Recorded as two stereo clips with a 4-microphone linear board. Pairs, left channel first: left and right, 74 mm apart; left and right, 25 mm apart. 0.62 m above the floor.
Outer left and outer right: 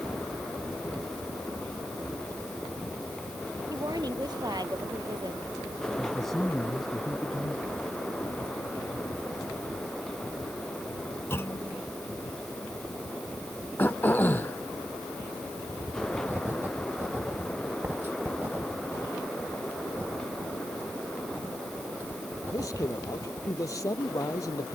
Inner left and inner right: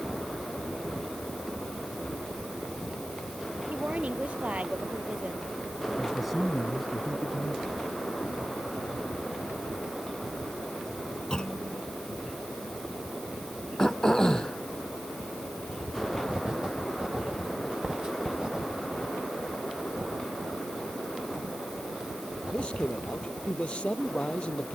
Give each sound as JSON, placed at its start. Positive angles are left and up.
{"t": 3.7, "sound": "a woman speaking", "side_deg": -65}
{"t": 6.0, "sound": "a man speaking", "side_deg": 0}
{"t": 11.3, "sound": "a clunk", "side_deg": 30}
{"t": 13.8, "sound": "throat clearing", "side_deg": 25}
{"t": 15.7, "sound": "writing", "side_deg": -30}
{"t": 22.5, "sound": "a man speaking", "side_deg": 50}